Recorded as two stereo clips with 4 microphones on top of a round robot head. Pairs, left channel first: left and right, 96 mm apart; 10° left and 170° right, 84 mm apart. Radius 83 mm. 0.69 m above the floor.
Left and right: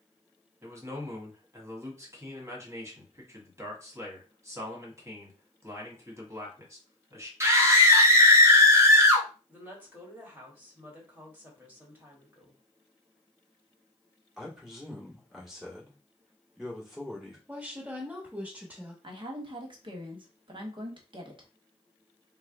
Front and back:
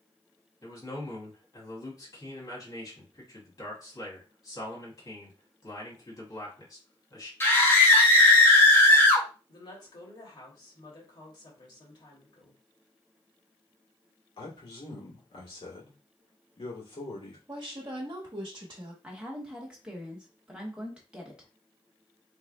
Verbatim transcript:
There was no moon, and Lelouch's keen imagination pictured the dark slayer, Solomon Kane, gliding through the blackness. A sh- Then let's go to the house. Mother called supper some time ago. I presume, I said, you have authority. Why should I not wish to tell? I haven't had experience, but I'm going to get it.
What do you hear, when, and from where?
0.6 s a man speaking: 30° right, 1.7 m
7.4 s a scream: 40° right, 1.4 m
9.5 s a woman speaking: 20° right, 1.8 m
14.4 s a man speaking: 5° right, 1.9 m
17.5 s a woman speaking: 155° right, 1.1 m
19.0 s a woman speaking: 95° right, 1.1 m